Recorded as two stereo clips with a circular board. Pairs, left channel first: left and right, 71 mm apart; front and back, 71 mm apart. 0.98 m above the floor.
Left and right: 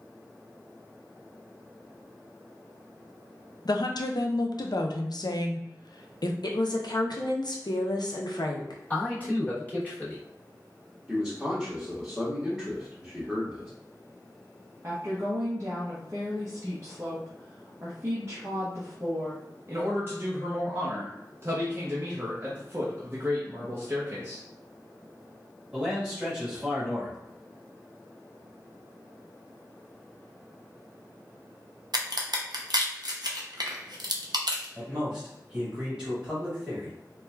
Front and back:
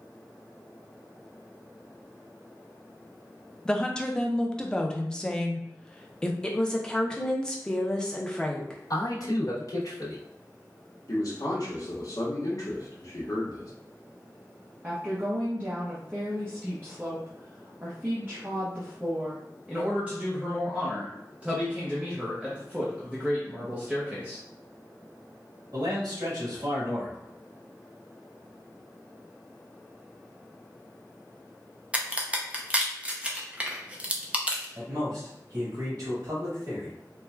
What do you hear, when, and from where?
3.6 s a woman speaking: 80° left, 0.5 m
6.4 s a woman speaking: 80° left, 0.7 m
8.9 s a man speaking: 25° left, 1.1 m
11.1 s a man speaking: 5° right, 1.1 m
14.8 s a woman speaking: 125° right, 0.9 m
19.7 s a man speaking: 115° right, 0.7 m
25.7 s a man speaking: 165° right, 1.7 m
31.9 s a crack: 105° right, 0.6 m
34.8 s a man speaking: 165° right, 1.7 m